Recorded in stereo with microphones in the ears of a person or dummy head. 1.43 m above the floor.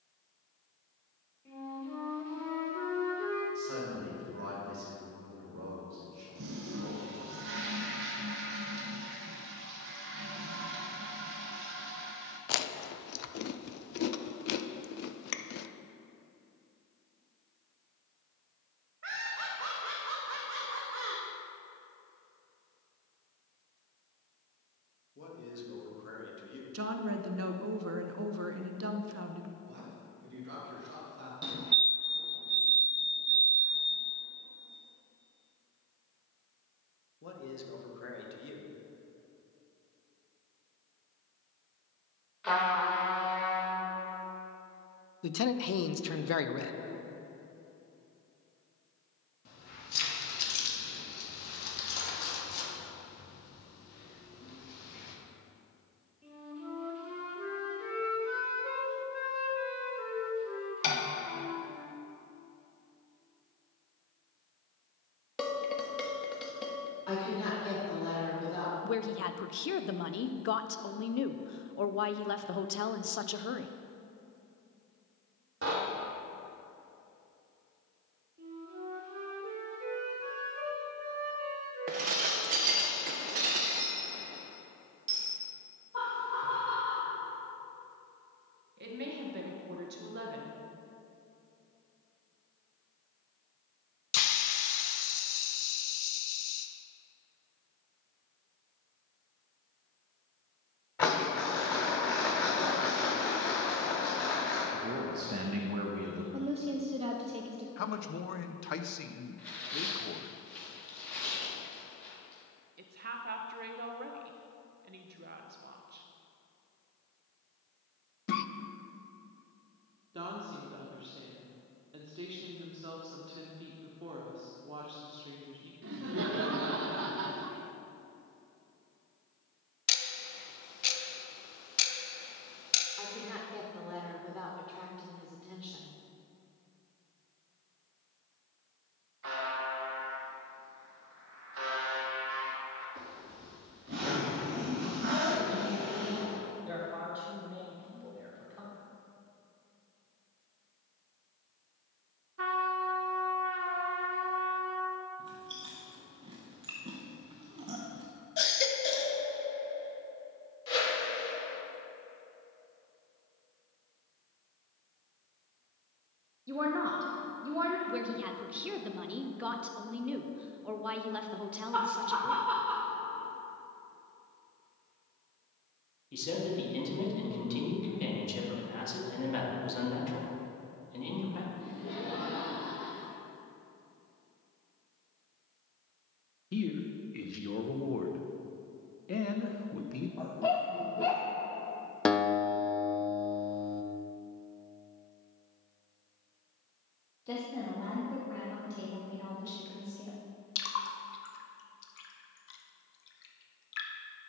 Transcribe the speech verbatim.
Suddenly, the broad visible moon arose and shone full across the sky. John read the note over and over in a dumbfounded Lieutenant Haynes turned very red. I could not get the letter without... Where he had procured the money, Gott only knew, or why he left the hotel in such a hurry. It may have been a quarter to eleven. The girl was standing where we had looked. When Lucien stood out to take his... How much more enticing acorn? It's half after eight already, and he drew out his watch. Don seemed to understand, and stationing himself some ten feet before us, watched the strangers eat. I could not get the letter without attracting his attention. There are far too many people there for comfort. You are not. You are not. Where he had procured the money, Gott only knew, or why he left the hotel in such a hurry. He said that the intimate and continued companionship of an acid and a metal was unnatural and incompatible. Here is your reward. And with the... Just then, a ladybird ran on the table and ate all the sugar and skip.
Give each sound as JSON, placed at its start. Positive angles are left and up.
{"t": 1.4, "sound": "a flute", "side_deg": 15, "distance_m": 2.5}
{"t": 3.5, "sound": "a man speaking", "side_deg": -85, "distance_m": 2.5}
{"t": 6.3, "sound": "a toilet flushing", "side_deg": -65, "distance_m": 0.7}
{"t": 12.5, "sound": "chewing", "side_deg": 65, "distance_m": 0.5}
{"t": 19.0, "sound": "laughter", "side_deg": -70, "distance_m": 0.9}
{"t": 25.1, "sound": "a man speaking", "side_deg": 65, "distance_m": 2.0}
{"t": 26.7, "sound": "a woman speaking", "side_deg": -85, "distance_m": 0.7}
{"t": 29.6, "sound": "a man speaking", "side_deg": -60, "distance_m": 2.0}
{"t": 31.4, "sound": "a fire alarm", "side_deg": -25, "distance_m": 1.8}
{"t": 37.2, "sound": "a man speaking", "side_deg": 70, "distance_m": 1.6}
{"t": 42.4, "sound": "a trumpet", "side_deg": 5, "distance_m": 2.5}
{"t": 45.2, "sound": "a man speaking", "side_deg": 80, "distance_m": 0.6}
{"t": 49.5, "sound": "keys jangling", "side_deg": 60, "distance_m": 1.7}
{"t": 56.2, "sound": "a flute", "side_deg": -5, "distance_m": 1.4}
{"t": 60.8, "sound": "tapping", "side_deg": 50, "distance_m": 3.0}
{"t": 65.4, "sound": "dishes clattering", "side_deg": 5, "distance_m": 1.2}
{"t": 67.1, "sound": "a woman speaking", "side_deg": 35, "distance_m": 3.0}
{"t": 68.8, "sound": "a woman speaking", "side_deg": 60, "distance_m": 0.5}
{"t": 75.6, "sound": "knocking", "side_deg": -75, "distance_m": 1.4}
{"t": 78.4, "sound": "a flute", "side_deg": -50, "distance_m": 1.1}
{"t": 81.9, "sound": "dishes clattering", "side_deg": -40, "distance_m": 0.5}
{"t": 83.8, "sound": "a dropped coin", "side_deg": -40, "distance_m": 1.7}
{"t": 85.9, "sound": "laughter", "side_deg": 80, "distance_m": 2.0}
{"t": 88.8, "sound": "a woman speaking", "side_deg": -60, "distance_m": 1.4}
{"t": 94.1, "sound": "a hiss", "side_deg": 50, "distance_m": 0.9}
{"t": 101.0, "sound": "crumpling", "side_deg": 20, "distance_m": 1.7}
{"t": 104.7, "sound": "a man speaking", "side_deg": -50, "distance_m": 0.7}
{"t": 106.3, "sound": "a woman speaking", "side_deg": -30, "distance_m": 0.7}
{"t": 107.8, "sound": "a man speaking", "side_deg": 55, "distance_m": 0.6}
{"t": 109.4, "sound": "tearing paper", "side_deg": 15, "distance_m": 2.5}
{"t": 112.8, "sound": "a woman speaking", "side_deg": -45, "distance_m": 0.5}
{"t": 118.3, "sound": "a cough", "side_deg": 60, "distance_m": 0.7}
{"t": 120.1, "sound": "a woman speaking", "side_deg": -35, "distance_m": 1.0}
{"t": 125.8, "sound": "laughter", "side_deg": -70, "distance_m": 0.7}
{"t": 129.9, "sound": "ticking", "side_deg": 60, "distance_m": 1.1}
{"t": 133.0, "sound": "a woman speaking", "side_deg": 0, "distance_m": 1.1}
{"t": 139.2, "sound": "a buzzer", "side_deg": -70, "distance_m": 1.6}
{"t": 142.9, "sound": "a zipper", "side_deg": -55, "distance_m": 3.0}
{"t": 146.7, "sound": "a man speaking", "side_deg": -10, "distance_m": 3.0}
{"t": 152.4, "sound": "a trumpet", "side_deg": -80, "distance_m": 0.9}
{"t": 155.2, "sound": "chewing", "side_deg": -30, "distance_m": 0.6}
{"t": 158.4, "sound": "a baby crying", "side_deg": 60, "distance_m": 1.2}
{"t": 160.7, "sound": "a whoosh", "side_deg": 35, "distance_m": 3.0}
{"t": 166.5, "sound": "a woman speaking", "side_deg": -15, "distance_m": 0.9}
{"t": 167.9, "sound": "a woman speaking", "side_deg": -5, "distance_m": 0.6}
{"t": 171.7, "sound": "laughter", "side_deg": -5, "distance_m": 0.9}
{"t": 176.1, "sound": "a man speaking", "side_deg": 50, "distance_m": 2.0}
{"t": 181.5, "sound": "laughter", "side_deg": 75, "distance_m": 3.0}
{"t": 186.5, "sound": "a man speaking", "side_deg": 45, "distance_m": 0.9}
{"t": 190.2, "sound": "a dog barking", "side_deg": 20, "distance_m": 1.5}
{"t": 192.1, "sound": "a guitar", "side_deg": 10, "distance_m": 0.6}
{"t": 197.3, "sound": "a woman speaking", "side_deg": 20, "distance_m": 1.8}
{"t": 200.6, "sound": "a splash", "side_deg": 70, "distance_m": 0.9}